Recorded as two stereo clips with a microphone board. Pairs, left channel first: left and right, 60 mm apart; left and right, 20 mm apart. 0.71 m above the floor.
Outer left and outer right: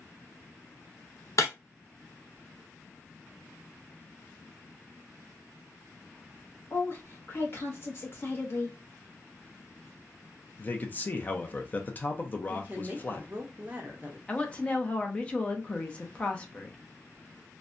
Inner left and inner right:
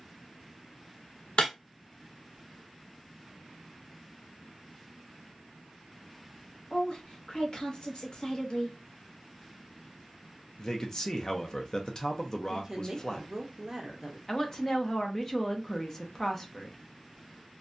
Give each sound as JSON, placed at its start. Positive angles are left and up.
{"t": 1.4, "sound": "breaking glass", "side_deg": 60, "distance_m": 1.0}
{"t": 6.7, "sound": "a woman speaking", "side_deg": 40, "distance_m": 0.8}
{"t": 10.6, "sound": "a man speaking", "side_deg": 30, "distance_m": 0.5}
{"t": 12.5, "sound": "a woman speaking", "side_deg": -30, "distance_m": 0.6}
{"t": 14.3, "sound": "a woman speaking", "side_deg": 20, "distance_m": 0.6}